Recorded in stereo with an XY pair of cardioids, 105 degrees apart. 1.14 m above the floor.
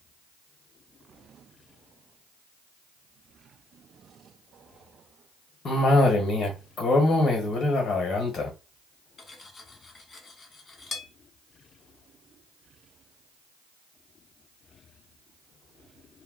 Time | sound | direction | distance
5.7 | a cough | 60° left | 1.2 m
9.2 | cutlery clinking | 40° left | 1.1 m